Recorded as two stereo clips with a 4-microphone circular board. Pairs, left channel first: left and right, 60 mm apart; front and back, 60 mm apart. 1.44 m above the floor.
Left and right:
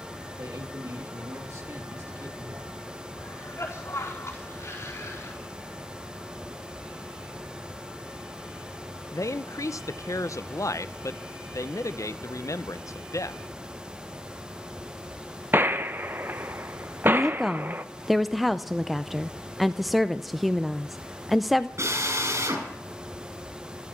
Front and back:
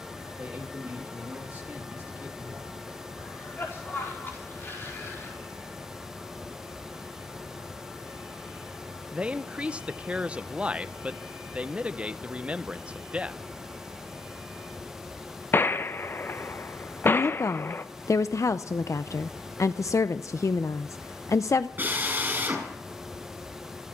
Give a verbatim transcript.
They increase the cares of life, but they mitigate the remembrance of death. When I had gone, there was the house to look after, and the servants to humanize, and several...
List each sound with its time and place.
0.4 s a man speaking: 115° right, 2.5 m; by 2.8 s 120° right, 4.5 m
3.2 s a cough: 50° left, 4.5 m
9.1 s a man speaking: 110° left, 0.7 m
15.5 s a gunshot: 45° right, 0.7 m
17.1 s a woman speaking: straight ahead, 0.5 m
21.8 s a drill: 125° right, 5.5 m